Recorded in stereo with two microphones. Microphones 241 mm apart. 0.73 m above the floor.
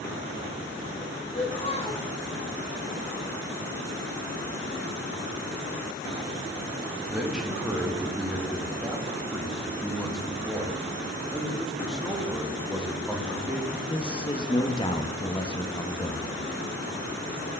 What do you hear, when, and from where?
1.3 s a child speaking: 25° left (ahead or behind), 1.4 m
7.1 s a man speaking: 5° right (ahead or behind), 1.1 m
13.7 s a man speaking: 20° left (ahead or behind), 0.5 m